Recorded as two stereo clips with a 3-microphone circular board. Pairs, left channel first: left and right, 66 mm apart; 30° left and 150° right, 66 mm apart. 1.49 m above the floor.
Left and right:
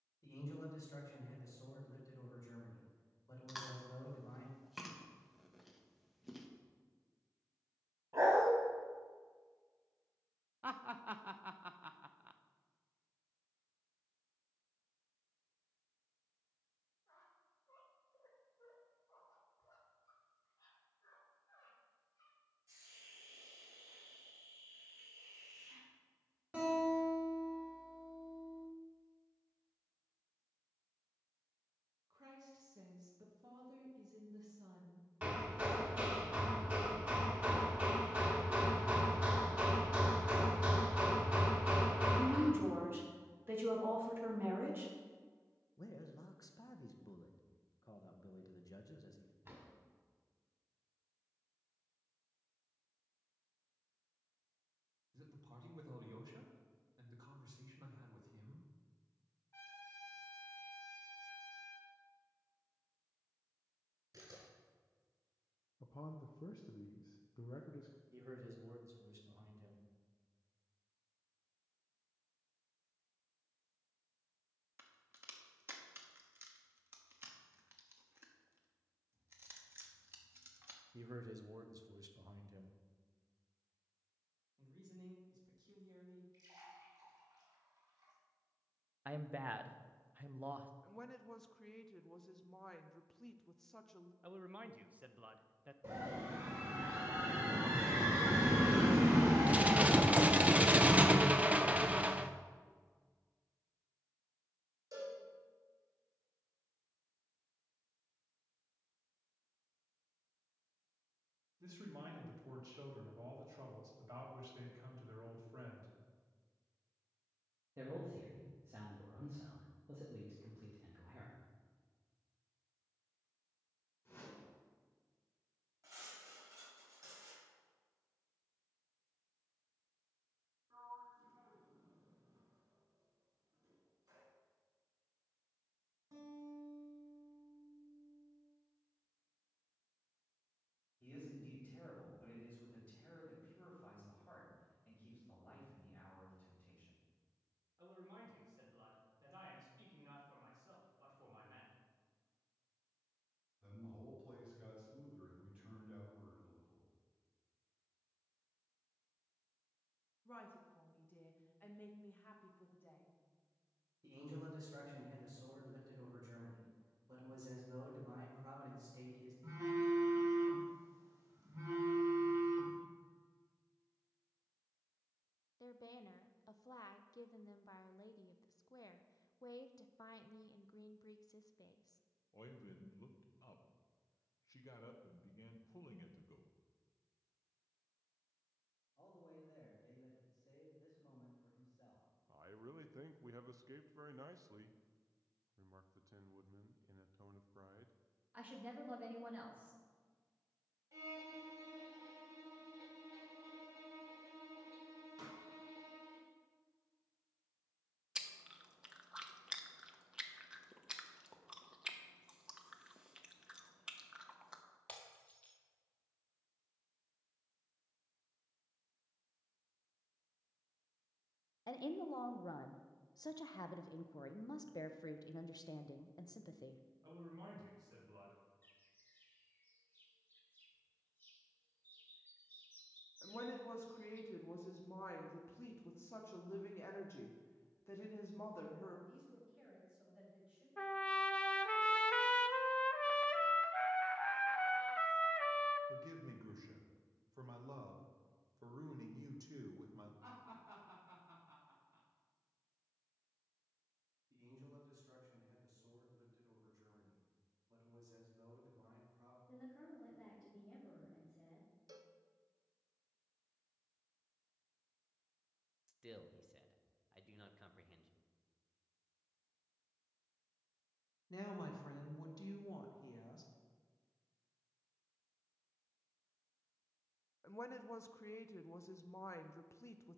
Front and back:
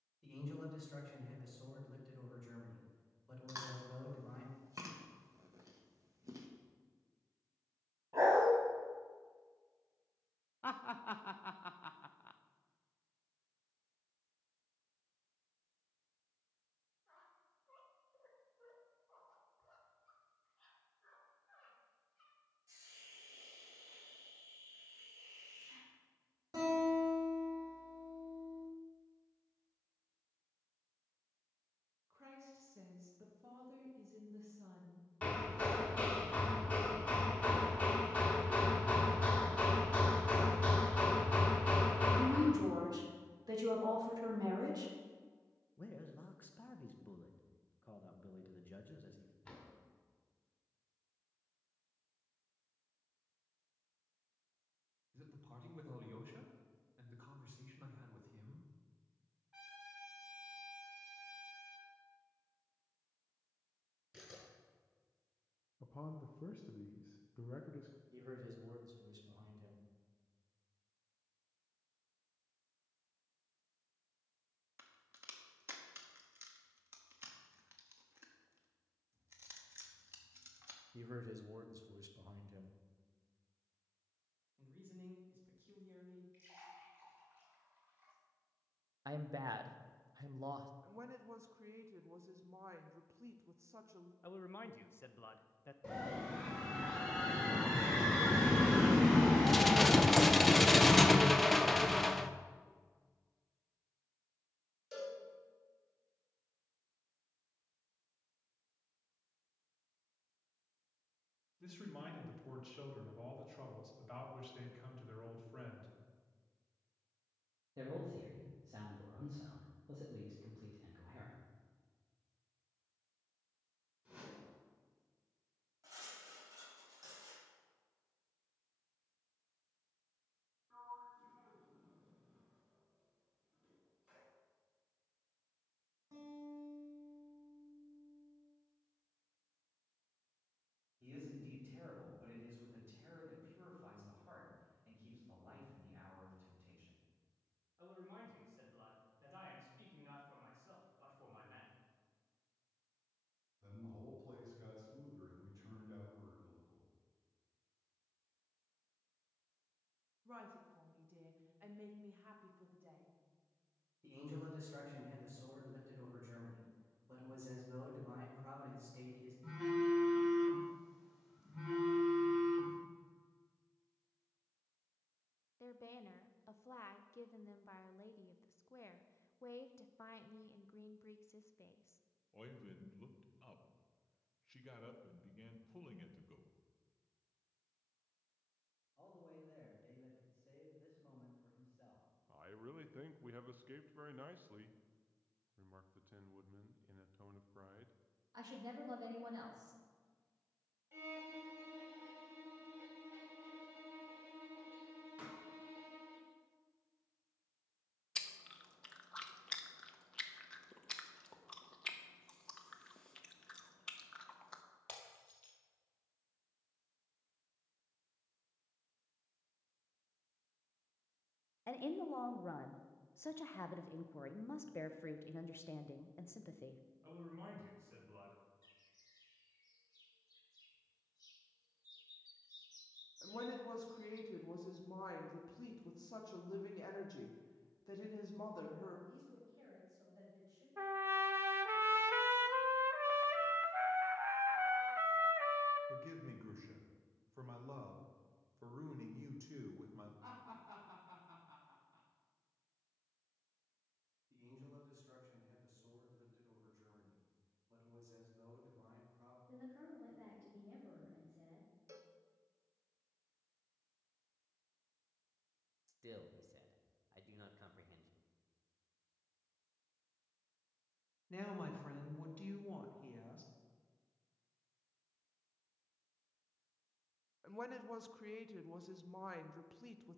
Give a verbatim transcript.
The angel of destruction had the sword lifted over Germany, but it was as though divine Christ says the Father is in the Son. You mean, George, that you have offered her marriage? Where's Lark Spivey's bullet? Called out Billy to the judges as he... Is it the parting with Alyosha? And the conversation I had with him? Upon the first of these, the record is... He heard his warden's voice behind him. He heard his warden's voice behind him. And reasoning is peculiarly... I am bad. I am lost. And when it was created, was his mind replete with such a... I will remind you, said Blood, that... This reminded the poor children of all the troubles about which they had come to their old friend. Their old theory, sound or unsound, was at least complete and coherent. He is indeed terrible, but it is with a terror that purifies the heart and keeps the life in the hour of temptation. I will remind you, said Blood, that I am speaking not for myself, but for my men. Then the whole place got smoother and we turned outward a little. Write it for me, dear, and make me happy for the day. The angel of destruction had the sword lifted over Germany, but it was as though divine providence stayed his... Their banner, a flag given them by Our Lady of the Square, waved defiantly in Green Breeks' face. Oyvind looked up. She got up and began pulling at the goat. All the way there, David had saved this moment for himself. I really think we have escaped very nicely, remarked the Tin Woodman in a tone of pride. I should never love anyone else. And in the long run, such a habit of inquiry must bear fruit in understanding and sympathy. I will remind you, said Blood. And when it was created, was his mind replete with such a living energy that in his mother, her... These were carried so that it should... Forgive me, Grusha, for my love, for ruining you too with my... The angel of destruction had the sword lifted over Germany, but it was as though divine providence... Then the colonel went back to the emperor and said... Still, he said, I do not comprehend you. Now, my friend, what do you want? He asked. And when it was created, was his mind replete with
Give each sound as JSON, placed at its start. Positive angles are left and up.
{"t": 0.2, "sound": "a man speaking", "azimuth_deg": 120, "distance_m": 3.0}
{"t": 3.5, "sound": "chewing", "azimuth_deg": -175, "distance_m": 1.2}
{"t": 8.1, "sound": "a dog barking", "azimuth_deg": -120, "distance_m": 3.0}
{"t": 10.6, "sound": "laughter", "azimuth_deg": -25, "distance_m": 0.6}
{"t": 17.1, "sound": "a squeak", "azimuth_deg": 115, "distance_m": 3.0}
{"t": 22.7, "sound": "a hiss", "azimuth_deg": -120, "distance_m": 3.0}
{"t": 26.5, "sound": "a guitar", "azimuth_deg": -155, "distance_m": 4.5}
{"t": 32.1, "sound": "a woman speaking", "azimuth_deg": -105, "distance_m": 1.6}
{"t": 35.2, "sound": "hammering", "azimuth_deg": -30, "distance_m": 1.5}
{"t": 42.1, "sound": "a woman speaking", "azimuth_deg": -145, "distance_m": 2.5}
{"t": 45.8, "sound": "a man speaking", "azimuth_deg": 90, "distance_m": 0.9}
{"t": 49.5, "sound": "a drawer", "azimuth_deg": -45, "distance_m": 2.5}
{"t": 55.1, "sound": "a man speaking", "azimuth_deg": -90, "distance_m": 1.8}
{"t": 59.5, "sound": "a trumpet", "azimuth_deg": 135, "distance_m": 2.5}
{"t": 64.1, "sound": "a camera shutter", "azimuth_deg": -70, "distance_m": 5.0}
{"t": 65.8, "sound": "a man speaking", "azimuth_deg": 90, "distance_m": 0.7}
{"t": 68.1, "sound": "a man speaking", "azimuth_deg": -130, "distance_m": 1.8}
{"t": 74.8, "sound": "a crack", "azimuth_deg": -120, "distance_m": 1.1}
{"t": 80.9, "sound": "a man speaking", "azimuth_deg": -115, "distance_m": 0.9}
{"t": 84.6, "sound": "a man speaking", "azimuth_deg": -90, "distance_m": 2.0}
{"t": 86.3, "sound": "a splash", "azimuth_deg": -95, "distance_m": 3.0}
{"t": 89.0, "sound": "a man speaking", "azimuth_deg": -150, "distance_m": 0.6}
{"t": 90.8, "sound": "a woman speaking", "azimuth_deg": 175, "distance_m": 0.6}
{"t": 94.2, "sound": "a man speaking", "azimuth_deg": -20, "distance_m": 0.6}
{"t": 95.8, "sound": "a scream", "azimuth_deg": -55, "distance_m": 2.0}
{"t": 99.5, "sound": "dishes clattering", "azimuth_deg": -55, "distance_m": 0.5}
{"t": 104.9, "sound": "a cowbell", "azimuth_deg": -70, "distance_m": 5.0}
{"t": 111.6, "sound": "a man speaking", "azimuth_deg": -65, "distance_m": 2.0}
{"t": 117.8, "sound": "a man speaking", "azimuth_deg": -135, "distance_m": 1.5}
{"t": 124.0, "sound": "a whoosh", "azimuth_deg": 145, "distance_m": 4.0}
{"t": 125.8, "sound": "cutlery clinking", "azimuth_deg": -120, "distance_m": 4.5}
{"t": 130.7, "sound": "a sliding door", "azimuth_deg": -75, "distance_m": 3.5}
{"t": 136.1, "sound": "a guitar", "azimuth_deg": -115, "distance_m": 4.0}
{"t": 141.0, "sound": "a man speaking", "azimuth_deg": 165, "distance_m": 4.5}
{"t": 147.8, "sound": "a man speaking", "azimuth_deg": -105, "distance_m": 4.0}
{"t": 153.6, "sound": "a man speaking", "azimuth_deg": -160, "distance_m": 4.5}
{"t": 160.2, "sound": "a woman speaking", "azimuth_deg": 150, "distance_m": 1.5}
{"t": 164.0, "sound": "a man speaking", "azimuth_deg": -105, "distance_m": 4.5}
{"t": 169.4, "sound": "a phone buzzing", "azimuth_deg": -65, "distance_m": 1.9}
{"t": 175.6, "sound": "a woman speaking", "azimuth_deg": 75, "distance_m": 0.5}
{"t": 182.3, "sound": "a man speaking", "azimuth_deg": 115, "distance_m": 0.9}
{"t": 189.0, "sound": "a man speaking", "azimuth_deg": 95, "distance_m": 3.0}
{"t": 192.3, "sound": "a man speaking", "azimuth_deg": -90, "distance_m": 0.5}
{"t": 198.3, "sound": "a woman speaking", "azimuth_deg": -155, "distance_m": 1.9}
{"t": 200.9, "sound": "a violin", "azimuth_deg": -105, "distance_m": 2.5}
{"t": 205.2, "sound": "a pop", "azimuth_deg": -80, "distance_m": 1.9}
{"t": 208.2, "sound": "chewing", "azimuth_deg": -25, "distance_m": 0.8}
{"t": 214.9, "sound": "breaking glass", "azimuth_deg": 60, "distance_m": 1.6}
{"t": 221.7, "sound": "a woman speaking", "azimuth_deg": 80, "distance_m": 0.7}
{"t": 227.0, "sound": "a man speaking", "azimuth_deg": -100, "distance_m": 2.0}
{"t": 228.6, "sound": "a bird", "azimuth_deg": 35, "distance_m": 1.3}
{"t": 233.2, "sound": "a woman speaking", "azimuth_deg": 45, "distance_m": 0.9}
{"t": 239.1, "sound": "a woman speaking", "azimuth_deg": -165, "distance_m": 4.5}
{"t": 240.8, "sound": "a trumpet", "azimuth_deg": 165, "distance_m": 0.5}
{"t": 245.9, "sound": "a man speaking", "azimuth_deg": -105, "distance_m": 1.4}
{"t": 250.2, "sound": "laughter", "azimuth_deg": -125, "distance_m": 3.5}
{"t": 254.3, "sound": "a man speaking", "azimuth_deg": -115, "distance_m": 3.5}
{"t": 259.5, "sound": "a woman speaking", "azimuth_deg": 165, "distance_m": 3.0}
{"t": 261.9, "sound": "a cowbell", "azimuth_deg": -105, "distance_m": 0.6}
{"t": 265.9, "sound": "a man speaking", "azimuth_deg": -170, "distance_m": 0.8}
{"t": 271.3, "sound": "a woman speaking", "azimuth_deg": 95, "distance_m": 1.4}
{"t": 277.4, "sound": "a woman speaking", "azimuth_deg": 125, "distance_m": 0.6}